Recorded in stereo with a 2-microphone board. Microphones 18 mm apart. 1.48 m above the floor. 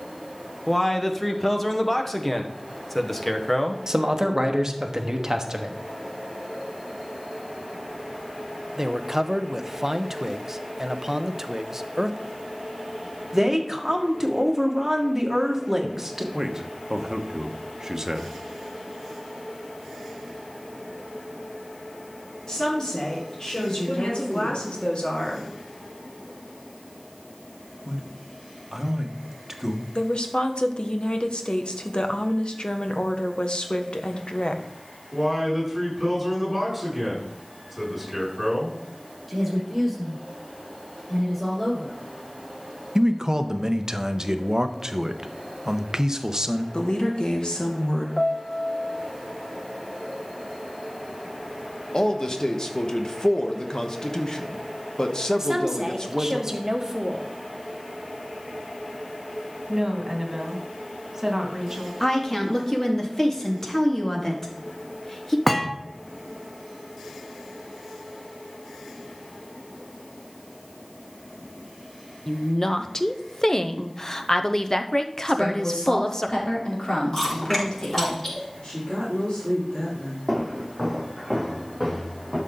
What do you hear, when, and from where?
0.7 s a man speaking: 10° left (ahead or behind), 1.1 m
3.9 s a man speaking: 35° right (ahead or behind), 1.1 m
8.8 s a man speaking: 25° right (ahead or behind), 0.7 m
13.3 s a woman speaking: 15° right (ahead or behind), 1.5 m
16.3 s a man speaking: 30° right (ahead or behind), 1.1 m
22.5 s a woman speaking: 45° left (ahead or behind), 4 m
23.9 s a woman speaking: 75° left (ahead or behind), 2.5 m
27.9 s a man speaking: 20° right (ahead or behind), 1.3 m
29.9 s a woman speaking: 80° left, 1.1 m
35.1 s a man speaking: centre (ahead or behind), 5.5 m
39.3 s a woman speaking: 5° right (ahead or behind), 6 m
43.0 s a man speaking: 35° right (ahead or behind), 0.8 m
46.7 s a woman speaking: 60° left (ahead or behind), 1.8 m
48.2 s a piano: 35° left (ahead or behind), 0.6 m
51.9 s a man speaking: 40° left (ahead or behind), 1.1 m
55.4 s a woman speaking: 30° right (ahead or behind), 1.4 m
59.7 s a woman speaking: 25° right (ahead or behind), 2 m
62.0 s a woman speaking: 25° left (ahead or behind), 2.0 m
65.5 s a thud: 10° left (ahead or behind), 0.9 m
72.3 s a woman speaking: 30° left (ahead or behind), 0.8 m
75.3 s a woman speaking: 55° left (ahead or behind), 3 m
77.1 s chewing: 20° left (ahead or behind), 3.5 m
78.6 s a woman speaking: 55° left (ahead or behind), 3 m
80.3 s footsteps: 10° left (ahead or behind), 4.5 m; by 82.4 s 30° left (ahead or behind), 6.5 m